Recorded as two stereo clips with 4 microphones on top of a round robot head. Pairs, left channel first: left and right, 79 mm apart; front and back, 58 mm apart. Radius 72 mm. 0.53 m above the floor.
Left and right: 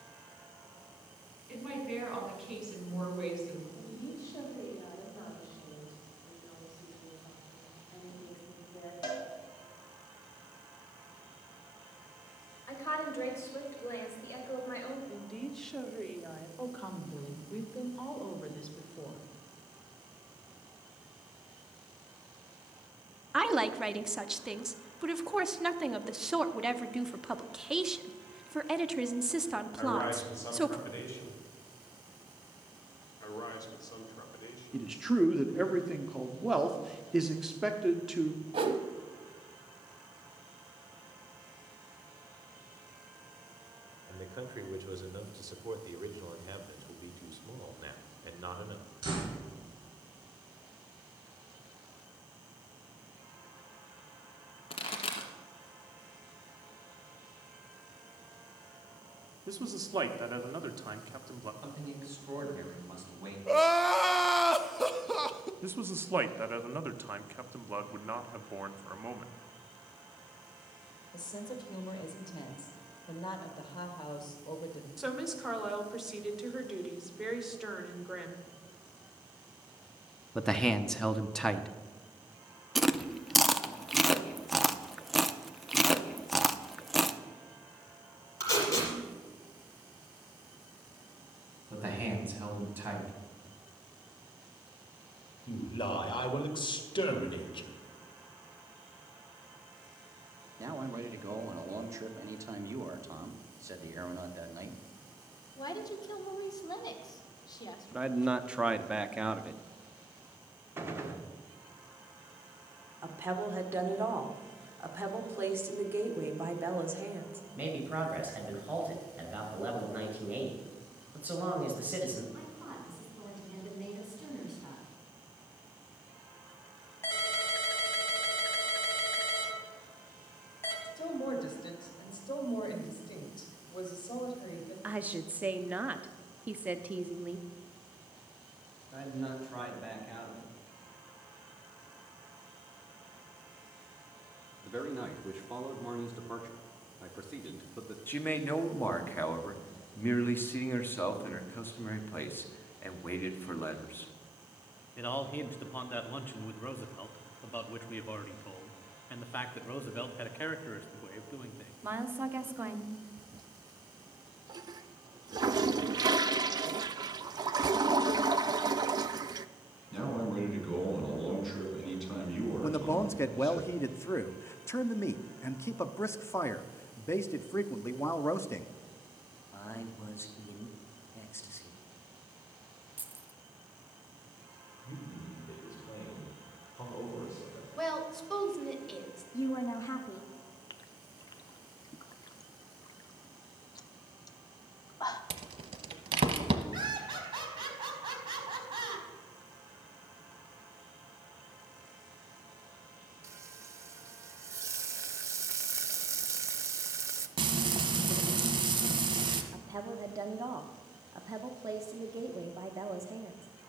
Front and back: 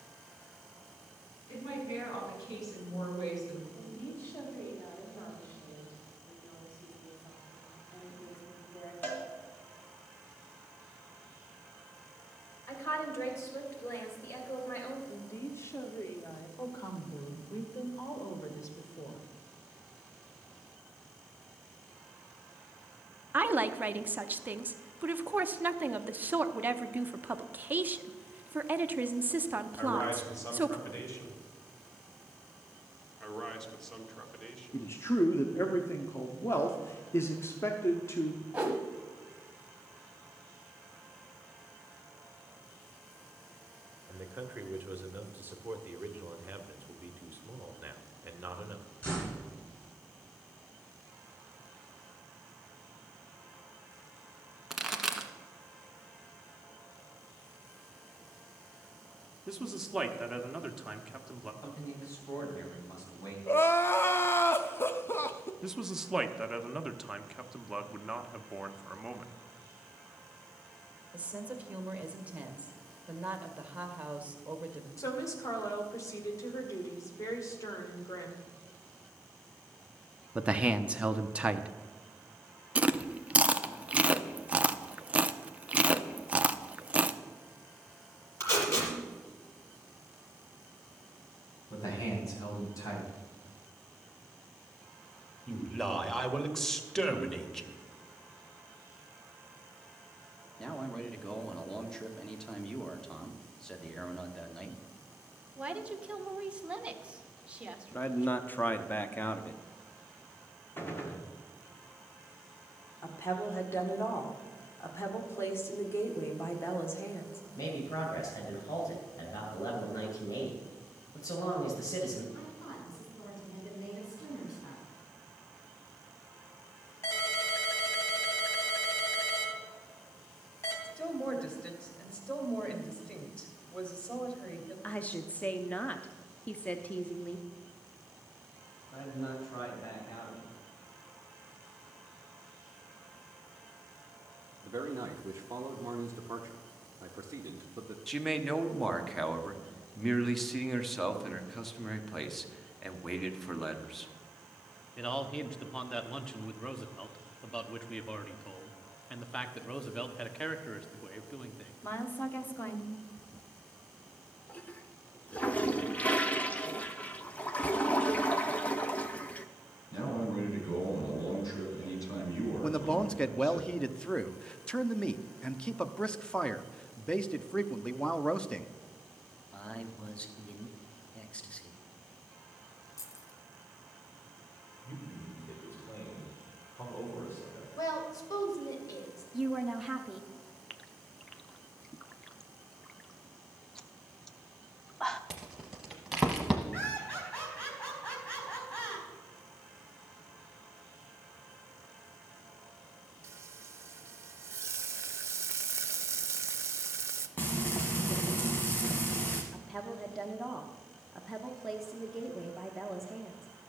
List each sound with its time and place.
1.5 s a woman speaking: 5° right, 6.5 m
3.8 s a woman speaking: 45° left, 4.5 m
9.0 s a cowbell: 55° left, 3.5 m
12.7 s a woman speaking: 35° left, 3.5 m
15.1 s a woman speaking: 10° left, 1.5 m
16.6 s a woman speaking: 15° left, 2 m
23.3 s a woman speaking: 170° right, 0.8 m
29.8 s a man speaking: 35° left, 3.5 m
33.2 s a man speaking: 80° left, 2 m
34.7 s a man speaking: 5° right, 0.9 m
38.5 s a whoosh: 100° right, 1.1 m
44.1 s a man speaking: 125° right, 1.3 m
49.0 s a door slam: 60° right, 6 m
54.7 s a pop: 100° left, 1.3 m
59.5 s a man speaking: 100° right, 1.3 m
61.6 s a man speaking: 35° right, 3.5 m
63.5 s crying: straight ahead, 0.8 m
65.6 s a man speaking: 105° right, 0.9 m
71.1 s a woman speaking: 120° left, 1.9 m
75.0 s a woman speaking: 5° right, 2 m
80.3 s a man speaking: 165° left, 0.7 m
82.8 s chewing: straight behind, 0.7 m
88.4 s tape being pulled: 40° left, 5 m
91.7 s a man speaking: 25° right, 3.5 m
95.5 s a man speaking: 85° left, 1.9 m
100.6 s a man speaking: 75° right, 1.2 m
105.6 s a woman speaking: 115° left, 1.6 m
107.9 s a man speaking: 25° right, 0.8 m
110.8 s a gunshot: 40° right, 1.6 m
113.0 s a woman speaking: 35° right, 1.9 m
117.5 s a man speaking: 20° right, 2.5 m
122.3 s a woman speaking: 5° right, 6 m
127.0 s a ringtone: 35° left, 3 m
130.8 s a woman speaking: 70° left, 3 m
134.8 s a woman speaking: 35° right, 0.7 m
138.9 s a man speaking: 5° left, 4.5 m
144.6 s a man speaking: 175° right, 0.9 m
148.1 s a man speaking: 85° left, 1.3 m
155.0 s a man speaking: 60° left, 1.1 m
161.8 s a woman speaking: 35° right, 1.2 m
163.2 s a toilet flushing: 60° right, 0.6 m
169.9 s a man speaking: straight ahead, 5 m
172.6 s a man speaking: 65° left, 0.7 m
179.5 s a man speaking: 60° left, 1.5 m
183.0 s keys jangling: 20° right, 1.1 m
184.8 s a man speaking: 45° left, 3 m
187.8 s a woman speaking: 5° left, 2.5 m
189.3 s a woman speaking: 100° left, 0.9 m
190.7 s a gasp: 80° left, 0.9 m
195.3 s a rattle: 95° right, 0.7 m
196.7 s laughter: 65° right, 4.5 m
203.2 s frying: 140° right, 0.6 m
207.4 s frying: 65° right, 1.0 m
209.5 s a woman speaking: 85° right, 0.9 m